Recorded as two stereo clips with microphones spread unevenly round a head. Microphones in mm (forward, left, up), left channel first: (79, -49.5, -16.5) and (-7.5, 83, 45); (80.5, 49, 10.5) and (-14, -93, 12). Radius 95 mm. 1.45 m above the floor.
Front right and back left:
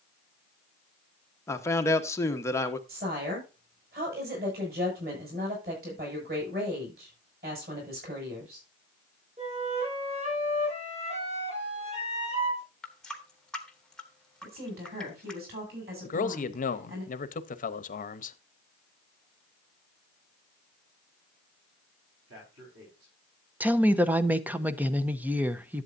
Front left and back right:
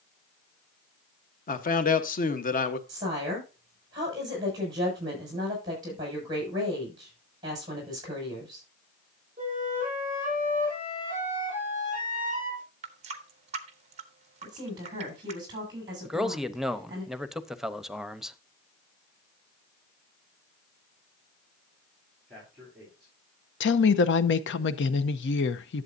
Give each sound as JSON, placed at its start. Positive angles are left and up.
{"t": 1.5, "sound": "a man speaking", "azimuth_deg": 15, "distance_m": 1.2}
{"t": 2.9, "sound": "a woman speaking", "azimuth_deg": 165, "distance_m": 6.5}
{"t": 9.4, "sound": "a flute", "azimuth_deg": 180, "distance_m": 7.5}
{"t": 12.8, "sound": "a running tap", "azimuth_deg": -165, "distance_m": 0.9}
{"t": 14.4, "sound": "a woman speaking", "azimuth_deg": 165, "distance_m": 6.5}
{"t": 16.0, "sound": "a man speaking", "azimuth_deg": -35, "distance_m": 0.9}
{"t": 22.3, "sound": "a man speaking", "azimuth_deg": 145, "distance_m": 5.0}
{"t": 23.6, "sound": "a woman speaking", "azimuth_deg": 55, "distance_m": 0.8}